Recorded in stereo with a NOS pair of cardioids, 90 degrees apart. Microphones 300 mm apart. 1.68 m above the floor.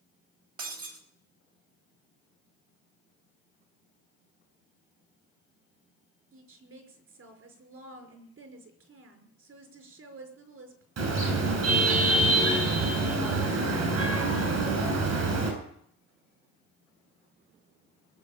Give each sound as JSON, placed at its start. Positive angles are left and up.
{"t": 0.6, "sound": "breaking glass", "azimuth_deg": -60, "distance_m": 4.0}
{"t": 6.3, "sound": "a woman speaking", "azimuth_deg": -55, "distance_m": 5.5}
{"t": 11.0, "sound": "a car horn", "azimuth_deg": -65, "distance_m": 7.5}